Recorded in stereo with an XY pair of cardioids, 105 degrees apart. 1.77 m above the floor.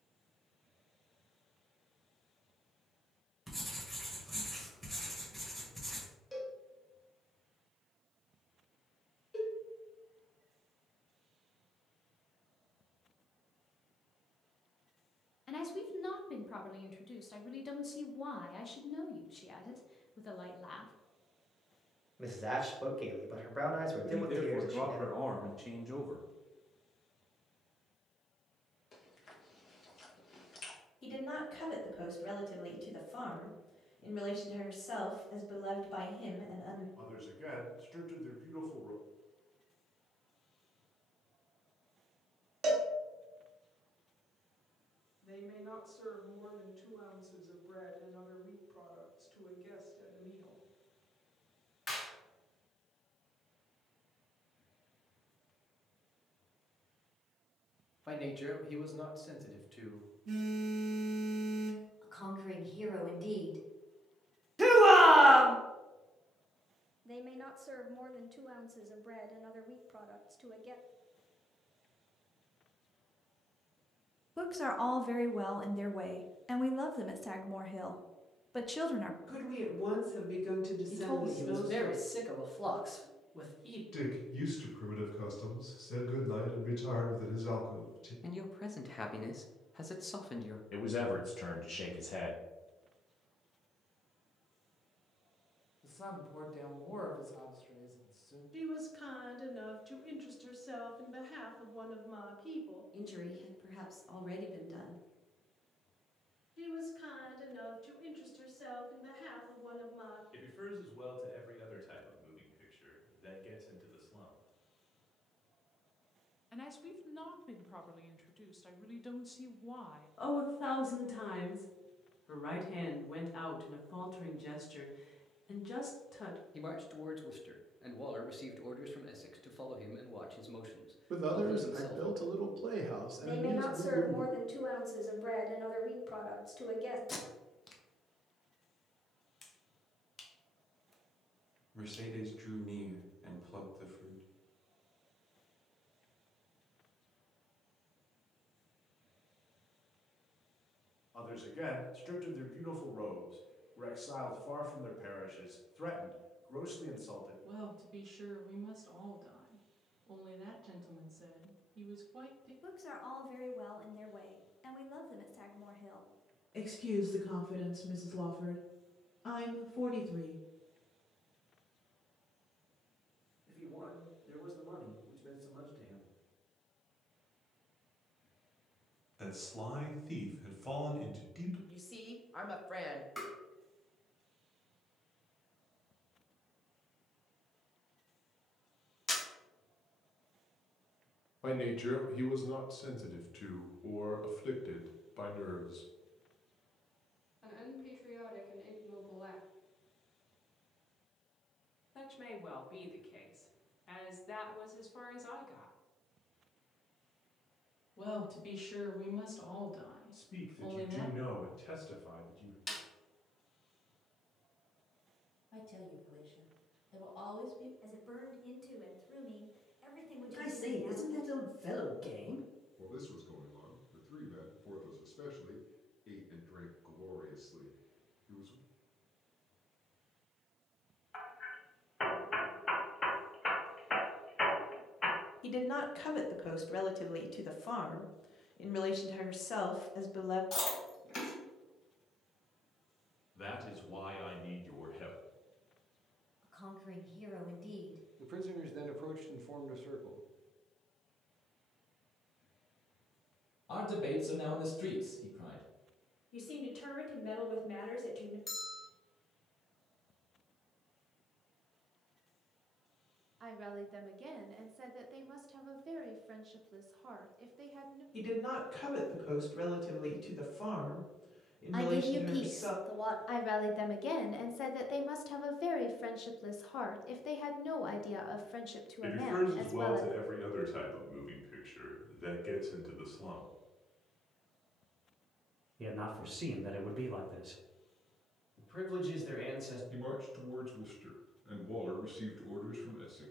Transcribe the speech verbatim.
And as we've not been properly introduced, I really don't see why I should know you, she added, with a light laugh. Missus Ashe spoke gaily, but her brown eyes were dim with tears. She drop her arm and change over. He did not covet the post relatively to the farm, in relation to herself as beloved by him and others. Others again stripped of their beautiful robe. They may not serve more than two ounces of bread and other wheat products to a guest at a meal. By nature, he was not sensitive to... A conquering hero indeed. Tuam! They may not serve more than two ounces of bread and other wheat products to a guest. Books are all very well in their way, and we love them at Sagamore Hill. But children are... Could we at once have begun to descend? He told me he was very sick of a flux with eat. Dick, used to primitive customs, said good night and retired within his alcove. And your present happiness, has it softened your... It was Everett's turn to shake his head. The sun poured down more of his house rays and soon... She was kind enough to interest herself in behalf of one of my people. Injury had perhaps already been done. She was kind enough to interest herself in behalf of one of my... It refers as well to every other type of moving picture that gets into the slum. And as we've not been properly introduced, I really don't see why. Oh, a thousand times. Her right hand went out in a faltering gesture, and just touched... He marched towards Worcester, and Waller received orders from Essex to follow him and watch his motions. With others, I built a little playhouse. They may not serve more than two ounces of bread and other wheat products to a guest. Mercedes drew near and plucked the fruit. Others again, stripped of their beautiful robes, were exiled far from their parishes, threatened, grossly insulted. Well, to be sure, we must all die. Only that gentleman said he was quite... Books are all very well in their way, and we love them at Sagamore Hill. Excuse the confidence, Missus Lawford. I'm forty-three. If he won, there was the money, which meant so much to him. That sly thief had fallen into deep... You see, I'm a friend. By nature, he was not sensitive to or afflicted by nerves. An unpatriotic and ignoble act. Such may well be the case, as that was as far as I got. Well, to be sure, we must all die. Speak that Only you that... do know and testify that you... I tell you, Felicia, there will always be... As it burned into and through me, everything would... I say, isn't that old fellow game? While this was going on, the three men, Porthos especially, ate and drank gloriously. It was... He did not covet the post relatively to the farm, in relation to herself as beloved. That is why I need your help. A conquering hero indeed. The prisoners then approached and formed a circle. Our debates are now in the streets, he cried. You seem determined to meddle with matters that you... I rallied them again and said that they must have a very friendshipless heart if they had no... He did not covet the post relatively to the farm. In I gave you peace. The what? I rallied them again and said that they must have a very friendshipless heart if they had no idea of friendship to a man as, as well as... It refers as well to every other type of moving picture that gets into the slum. He had not foreseen that it would be like this. The privileges their ancestors... He marched towards Worcester, and Waller received orders from Essex.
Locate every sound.
3.5 s writing: 5° right, 1.1 m
6.3 s a cowbell: 15° left, 0.9 m
9.3 s a cowbell: 25° left, 1.6 m
15.5 s a woman speaking: 35° left, 0.5 m
22.2 s a man speaking: straight ahead, 1.1 m
24.1 s a man speaking: straight ahead, 0.6 m
28.9 s chewing: 55° left, 1.0 m
31.0 s a woman speaking: 70° left, 1.9 m
37.0 s a man speaking: 10° left, 1.6 m
42.6 s a cowbell: 65° right, 0.7 m
45.2 s a woman speaking: 30° left, 1.6 m
51.9 s a clap: 35° left, 1.4 m
58.1 s a man speaking: 15° left, 0.9 m
60.2 s a phone buzzing: 60° right, 0.7 m
62.0 s a woman speaking: 15° left, 1.4 m
64.6 s a shout: 5° right, 0.9 m
67.0 s a woman speaking: 25° right, 0.6 m
74.4 s a woman speaking: 10° left, 0.5 m
79.3 s a woman speaking: 65° left, 1.9 m
80.9 s a man speaking: 10° left, 1.0 m
83.9 s a man speaking: 65° left, 1.9 m
88.2 s a man speaking: 30° left, 0.6 m
90.7 s a man speaking: 60° left, 0.6 m
95.8 s a woman speaking: 30° left, 1.0 m
98.5 s a woman speaking: 5° left, 0.9 m
102.9 s a woman speaking: 40° left, 1.0 m
106.6 s a woman speaking: 65° left, 1.7 m
110.3 s a man speaking: 30° left, 1.4 m
116.5 s a woman speaking: 15° left, 0.6 m
120.2 s a woman speaking: 50° left, 1.1 m
126.5 s a man speaking: 20° left, 0.8 m
131.1 s a man speaking: 65° right, 0.7 m
133.2 s a woman speaking: 45° left, 1.4 m
137.1 s tape being pulled: 35° left, 0.6 m
139.4 s a finger snap: 35° left, 0.6 m
141.7 s a man speaking: 10° left, 1.4 m
151.1 s a man speaking: 40° left, 1.2 m
157.4 s a woman speaking: 50° right, 0.7 m
162.6 s a woman speaking: 50° left, 0.8 m
166.5 s a woman speaking: 50° left, 1.0 m
173.5 s a man speaking: 15° left, 1.4 m
179.2 s a man speaking: 10° left, 1.5 m
181.7 s a woman speaking: 20° left, 0.8 m
183.2 s tapping: 5° left, 1.4 m
189.1 s a camera shutter: 40° left, 0.9 m
191.4 s a man speaking: 60° left, 0.9 m
197.4 s a woman speaking: 10° left, 1.6 m
201.9 s a woman speaking: 55° left, 1.1 m
208.0 s a woman speaking: 55° left, 1.6 m
210.1 s a man speaking: 60° left, 1.1 m
212.7 s a snare drum: 25° left, 1.1 m
215.5 s a woman speaking: 70° left, 1.9 m
217.8 s a woman speaking: 5° left, 1.3 m
220.3 s a man speaking: 55° left, 1.2 m
222.8 s a man speaking: 40° left, 0.7 m
231.1 s hammering: 30° left, 1.1 m
235.4 s a woman speaking: 70° left, 0.7 m
240.5 s chewing: 70° left, 1.9 m
243.3 s a man speaking: 45° left, 1.2 m
246.4 s a woman speaking: 15° left, 1.7 m
248.2 s a man speaking: 55° right, 0.6 m
253.7 s a man speaking: 70° left, 1.9 m
256.3 s a woman speaking: 65° left, 1.5 m
258.5 s a bell: 15° left, 0.9 m
263.4 s a woman speaking: 45° right, 0.6 m
268.1 s a woman speaking: 40° left, 1.4 m
271.7 s a woman speaking: 5° left, 0.7 m
273.3 s a woman speaking: 65° left, 0.5 m
279.0 s a man speaking: 30° left, 1.3 m
285.8 s a man speaking: 30° right, 0.8 m
288.6 s a man speaking: 35° left, 1.7 m
289.9 s a man speaking: 10° left, 1.8 m